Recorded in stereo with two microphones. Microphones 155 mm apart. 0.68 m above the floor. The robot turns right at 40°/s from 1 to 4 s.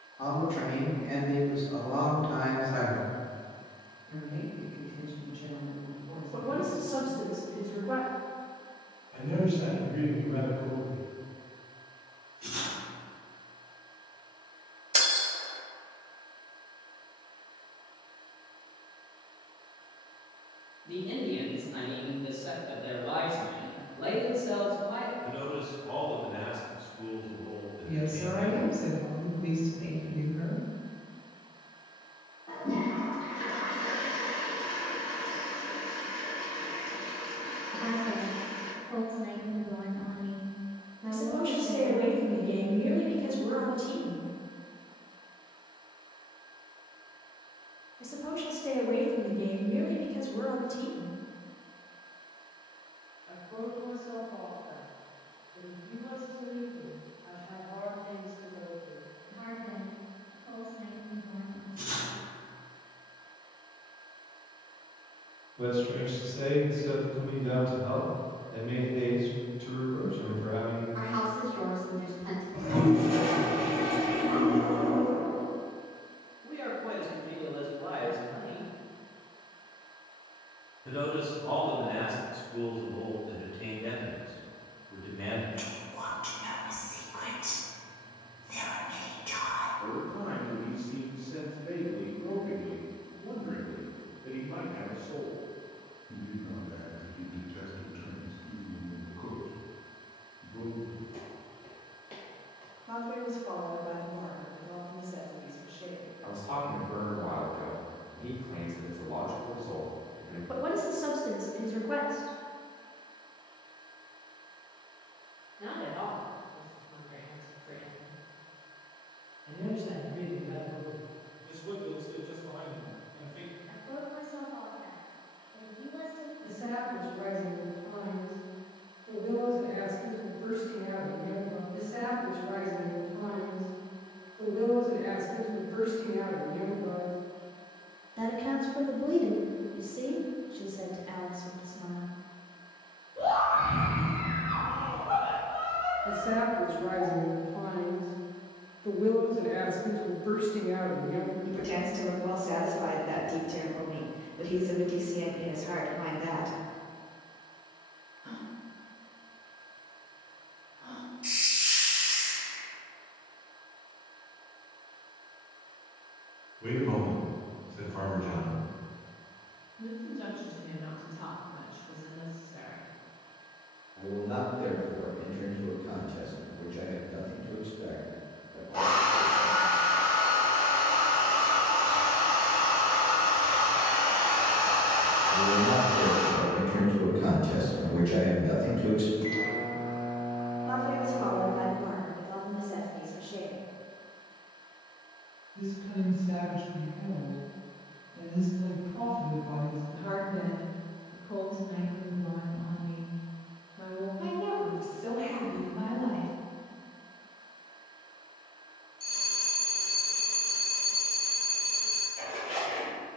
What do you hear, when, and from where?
0.2 s a man speaking: 125° left, 1.0 m; by 3.1 s 155° right, 1.0 m
4.1 s a woman speaking: 60° right (ahead or behind), 1.6 m
6.3 s a woman speaking: 25° right (ahead or behind), 1.1 m
9.1 s a man speaking: 45° right (ahead or behind), 1.8 m
12.4 s writing: 85° right, 1.1 m
14.9 s breaking glass: 50° right (ahead or behind), 0.6 m
20.9 s a man speaking: 40° right (ahead or behind), 1.3 m
25.2 s a man speaking: 5° left (ahead or behind), 1.0 m
27.8 s a woman speaking: 10° right (ahead or behind), 1.1 m
32.5 s a toilet flushing: 35° left (ahead or behind), 1.0 m
37.7 s a woman speaking: 10° right (ahead or behind), 0.7 m
41.1 s a woman speaking: 35° right (ahead or behind), 1.3 m
48.0 s a woman speaking: 20° left (ahead or behind), 0.5 m
53.3 s a woman speaking: 25° right (ahead or behind), 1.2 m
59.3 s a woman speaking: 40° right (ahead or behind), 1.9 m
61.8 s writing: 60° right (ahead or behind), 0.7 m
65.6 s a man speaking: 45° right (ahead or behind), 1.9 m
70.9 s a woman speaking: 45° right (ahead or behind), 1.9 m
72.5 s a toilet flushing: 75° right (ahead or behind), 1.3 m
76.4 s a man speaking: 15° right (ahead or behind), 0.8 m
80.8 s a man speaking: 15° left (ahead or behind), 1.3 m
85.5 s whispering: 15° left (ahead or behind), 0.8 m
89.8 s a man speaking: 20° right (ahead or behind), 1.1 m
96.1 s a man speaking: 25° left (ahead or behind), 1.4 m
101.1 s footsteps: 50° right (ahead or behind), 1.6 m
102.9 s a woman speaking: 45° right (ahead or behind), 0.7 m
106.2 s a man speaking: 50° right (ahead or behind), 1.5 m
110.5 s a woman speaking: 5° right (ahead or behind), 0.5 m
115.6 s a woman speaking: 15° right (ahead or behind), 0.9 m
119.5 s a man speaking: 45° right (ahead or behind), 1.0 m
121.4 s a man speaking: 35° right (ahead or behind), 1.3 m
123.7 s a woman speaking: 5° left (ahead or behind), 0.9 m
126.4 s a woman speaking: 55° right (ahead or behind), 1.7 m
131.7 s a woman speaking: 40° right (ahead or behind), 1.9 m
138.2 s a woman speaking: 35° right (ahead or behind), 0.6 m
143.2 s a scream: 20° right (ahead or behind), 1.0 m
146.1 s a woman speaking: 10° left (ahead or behind), 0.5 m
151.4 s a woman speaking: 50° right (ahead or behind), 0.8 m
158.2 s a gasp: 20° right (ahead or behind), 0.6 m
161.2 s a hiss: 10° right (ahead or behind), 0.6 m
166.6 s a man speaking: 15° right (ahead or behind), 1.3 m
169.8 s a woman speaking: 40° right (ahead or behind), 1.1 m
174.0 s a man speaking: centre (ahead or behind), 1.1 m
178.7 s a hair dryer: 35° left (ahead or behind), 1.0 m
185.3 s a man speaking: 70° right (ahead or behind), 1.3 m
189.2 s a microwave: 30° left (ahead or behind), 0.5 m
190.7 s a woman speaking: 30° left (ahead or behind), 1.2 m
195.6 s a woman speaking: 60° right (ahead or behind), 1.6 m
199.9 s a woman speaking: 30° left (ahead or behind), 0.6 m
204.2 s a woman speaking: 10° right (ahead or behind), 1.1 m
209.0 s a bell: 5° left (ahead or behind), 1.1 m
212.2 s a zipper: 50° right (ahead or behind), 1.2 m